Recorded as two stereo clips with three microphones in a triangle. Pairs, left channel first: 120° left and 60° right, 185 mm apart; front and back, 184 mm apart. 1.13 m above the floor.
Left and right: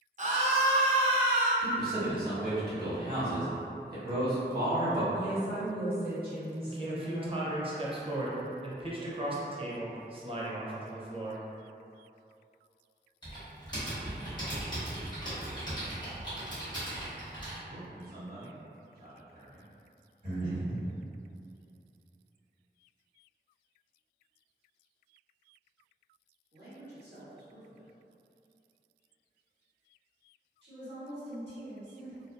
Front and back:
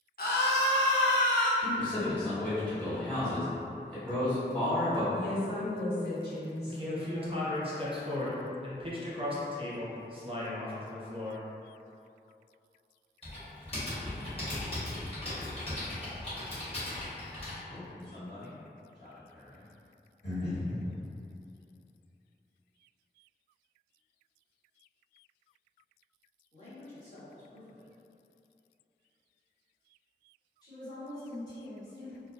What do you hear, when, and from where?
0.2 s a scream: 20° right, 0.5 m; by 1.5 s straight ahead, 1.1 m
1.6 s a man speaking: 85° right, 1.2 m
5.1 s a woman speaking: 30° right, 1.3 m
6.7 s a man speaking: 125° right, 0.6 m
13.2 s typing on a keyboard: 55° left, 1.2 m
17.7 s a man speaking: 30° right, 1.8 m
20.2 s breathing: 20° right, 1.5 m
26.5 s a man speaking: 50° right, 1.5 m
30.6 s a woman speaking: 70° right, 1.4 m